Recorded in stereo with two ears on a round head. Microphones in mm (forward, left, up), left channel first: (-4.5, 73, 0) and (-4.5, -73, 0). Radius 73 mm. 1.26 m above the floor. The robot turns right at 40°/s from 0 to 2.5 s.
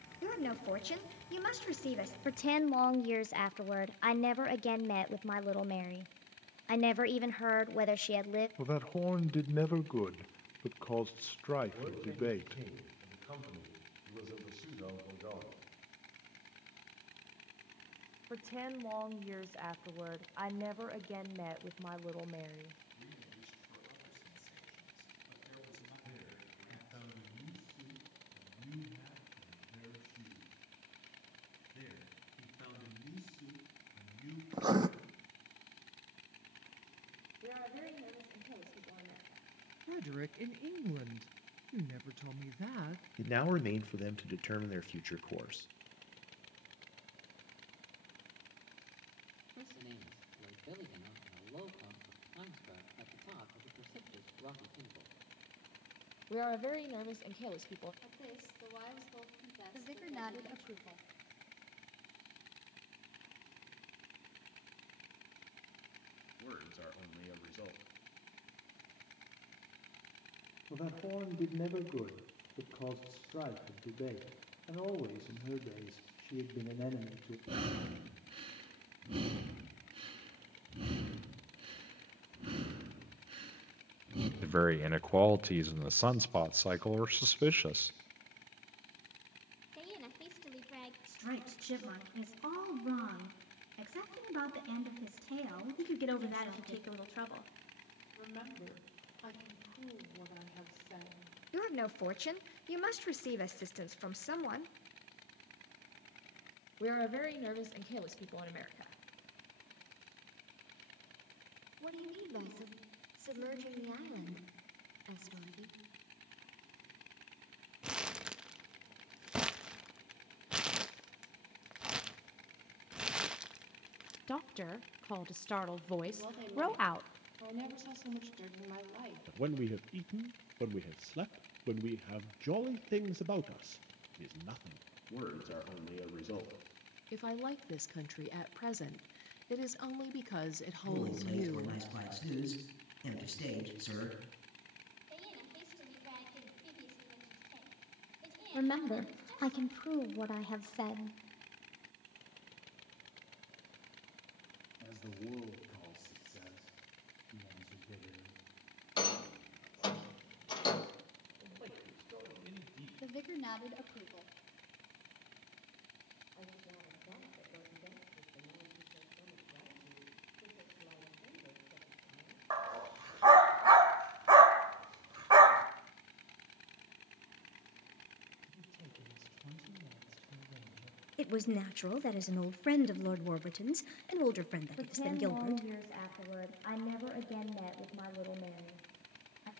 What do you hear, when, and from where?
0.2 s a woman speaking: 45° left, 2.0 m; by 2.1 s 125° left, 2.0 m
2.2 s a woman speaking: 60° left (ahead or behind), 0.5 m; by 8.5 s 50° left (ahead or behind), 0.5 m
8.6 s a man speaking: 10° left (ahead or behind), 0.8 m
11.7 s a man speaking: 25° right (ahead or behind), 7 m
18.3 s a woman speaking: 15° right (ahead or behind), 1.0 m
22.9 s a man speaking: 90° left, 9.5 m
26.0 s a man speaking: 20° left (ahead or behind), 7.5 m
31.7 s a man speaking: 80° left, 8 m
34.5 s writing: 25° right (ahead or behind), 0.8 m
37.4 s a woman speaking: 60° right (ahead or behind), 3 m
39.9 s a woman speaking: 70° right (ahead or behind), 0.6 m
43.2 s a man speaking: 50° left (ahead or behind), 0.8 m
49.6 s a man speaking: 40° right (ahead or behind), 3 m
56.3 s a woman speaking: 30° left (ahead or behind), 0.9 m
58.0 s a woman speaking: 30° left (ahead or behind), 4 m
59.7 s a woman speaking: centre (ahead or behind), 2.0 m
66.4 s a man speaking: 65° left (ahead or behind), 2.5 m
70.7 s a man speaking: 35° left (ahead or behind), 2.5 m
77.5 s breathing: 35° right (ahead or behind), 3 m
84.4 s a man speaking: 10° right (ahead or behind), 0.6 m
89.8 s a woman speaking: centre (ahead or behind), 1.5 m
91.1 s a woman speaking: 85° right, 2 m
95.8 s a woman speaking: 80° left, 1.8 m
98.2 s a woman speaking: 45° left (ahead or behind), 4 m
101.5 s a woman speaking: 70° left (ahead or behind), 1.0 m
106.8 s a woman speaking: 65° left (ahead or behind), 1.6 m
111.8 s a woman speaking: 85° right, 6 m
117.8 s crumpling: 5° right (ahead or behind), 0.6 m
124.3 s a woman speaking: 5° left (ahead or behind), 0.6 m
126.0 s a woman speaking: 40° right (ahead or behind), 3.5 m
129.3 s a man speaking: 45° right (ahead or behind), 0.5 m
135.1 s a man speaking: 45° left (ahead or behind), 3 m
137.1 s a woman speaking: 70° left (ahead or behind), 0.8 m
140.8 s a man speaking: 90° left, 9 m
145.1 s a woman speaking: 25° right (ahead or behind), 9.5 m
148.5 s a woman speaking: 30° left (ahead or behind), 1.7 m
154.8 s a man speaking: 25° left (ahead or behind), 3.5 m
159.0 s a rattle: 30° left (ahead or behind), 1.5 m
161.4 s a man speaking: 35° right (ahead or behind), 6.5 m
163.0 s a woman speaking: 35° left (ahead or behind), 3 m
166.3 s a woman speaking: 30° left (ahead or behind), 7 m
172.5 s a dog barking: 30° right (ahead or behind), 1.8 m
178.5 s a woman speaking: 45° right (ahead or behind), 6.5 m
181.2 s a woman speaking: 55° left (ahead or behind), 0.9 m
184.8 s a woman speaking: 55° left (ahead or behind), 2 m